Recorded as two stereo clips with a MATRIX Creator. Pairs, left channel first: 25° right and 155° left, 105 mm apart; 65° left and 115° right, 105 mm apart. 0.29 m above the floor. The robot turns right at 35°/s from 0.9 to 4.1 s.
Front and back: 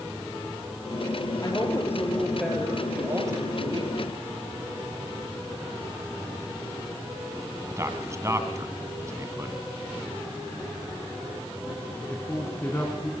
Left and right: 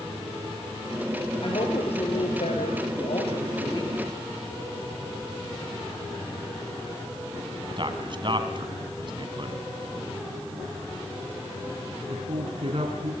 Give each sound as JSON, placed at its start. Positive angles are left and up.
{"t": 1.4, "sound": "a woman speaking", "azimuth_deg": 30, "distance_m": 5.0}
{"t": 7.7, "sound": "a man speaking", "azimuth_deg": -145, "distance_m": 2.5}
{"t": 12.1, "sound": "a man speaking", "azimuth_deg": -95, "distance_m": 2.5}